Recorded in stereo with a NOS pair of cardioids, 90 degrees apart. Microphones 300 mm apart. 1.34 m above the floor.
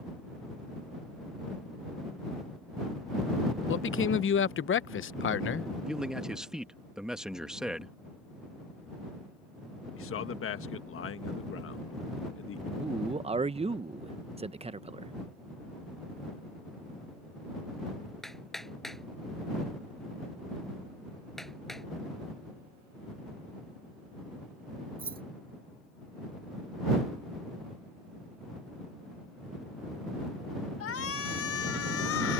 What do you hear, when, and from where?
3.7 s a man speaking: 40° left
5.8 s a man speaking: straight ahead
10.0 s a man speaking: 45° left
12.8 s a man speaking: 20° right
18.2 s hammering: straight ahead
25.0 s keys jangling: 30° right
30.8 s a shout: 50° left